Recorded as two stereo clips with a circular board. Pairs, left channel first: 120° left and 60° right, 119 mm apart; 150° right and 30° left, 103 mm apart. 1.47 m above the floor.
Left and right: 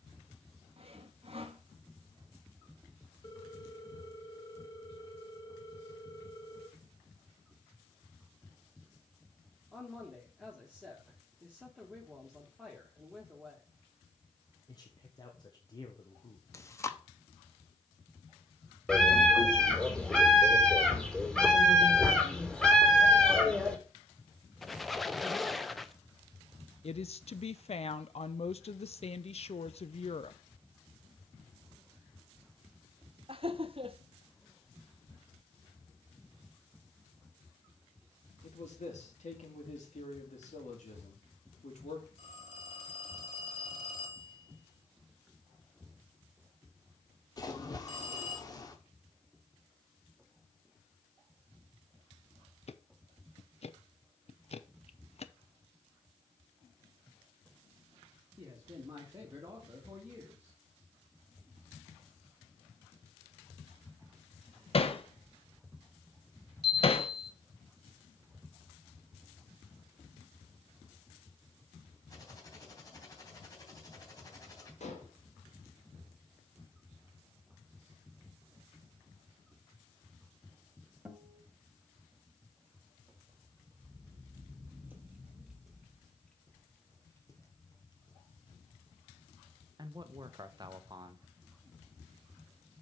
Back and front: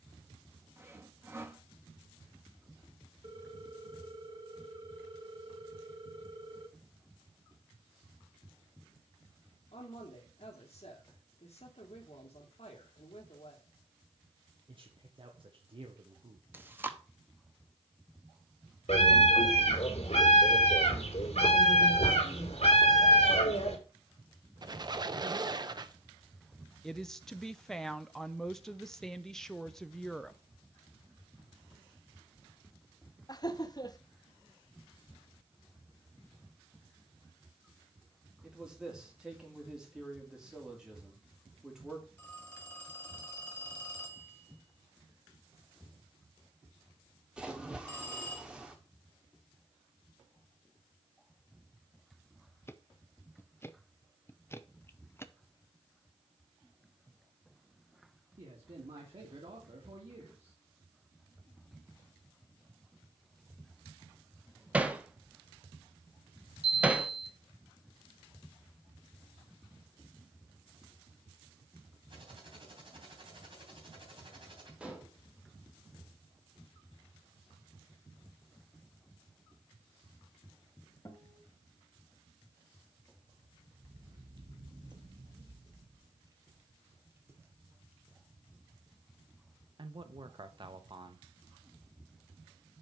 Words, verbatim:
On Monday, as I said, they set the wigwams on fire and went away. And she picked out such dear little boots. It is to be found on most of the sandy shores of Europe. It was this, taken with his theory of the syllogism, which worked. He has been my favorite author for years. And what work art thou upon?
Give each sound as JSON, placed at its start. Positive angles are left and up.
{"t": 0.8, "sound": "sawing", "azimuth_deg": -35, "distance_m": 0.9}
{"t": 3.2, "sound": "a ringtone", "azimuth_deg": 65, "distance_m": 1.4}
{"t": 9.7, "sound": "a man speaking", "azimuth_deg": -145, "distance_m": 1.6}
{"t": 14.7, "sound": "a man speaking", "azimuth_deg": 65, "distance_m": 1.0}
{"t": 16.5, "sound": "chewing", "azimuth_deg": 80, "distance_m": 0.9}
{"t": 18.9, "sound": "a scream", "azimuth_deg": -155, "distance_m": 2.5}
{"t": 24.6, "sound": "a squeak", "azimuth_deg": 30, "distance_m": 0.6}
{"t": 26.8, "sound": "a woman speaking", "azimuth_deg": 125, "distance_m": 0.5}
{"t": 33.3, "sound": "laughter", "azimuth_deg": -100, "distance_m": 0.7}
{"t": 38.4, "sound": "a man speaking", "azimuth_deg": 115, "distance_m": 2.5}
{"t": 42.2, "sound": "a phone ringing", "azimuth_deg": 135, "distance_m": 3.5}
{"t": 47.4, "sound": "a splash", "azimuth_deg": 105, "distance_m": 1.2}
{"t": 52.7, "sound": "ticking", "azimuth_deg": 145, "distance_m": 0.5}
{"t": 58.4, "sound": "a man speaking", "azimuth_deg": 5, "distance_m": 2.0}
{"t": 64.7, "sound": "hammering", "azimuth_deg": 105, "distance_m": 0.7}
{"t": 66.6, "sound": "a chime", "azimuth_deg": 30, "distance_m": 3.5}
{"t": 72.1, "sound": "typing on a keyboard", "azimuth_deg": 60, "distance_m": 3.0}
{"t": 74.8, "sound": "dishes clattering", "azimuth_deg": 110, "distance_m": 1.8}
{"t": 81.0, "sound": "a guitar", "azimuth_deg": -130, "distance_m": 1.5}
{"t": 83.2, "sound": "footsteps", "azimuth_deg": -5, "distance_m": 3.0}
{"t": 89.8, "sound": "a man speaking", "azimuth_deg": -5, "distance_m": 0.9}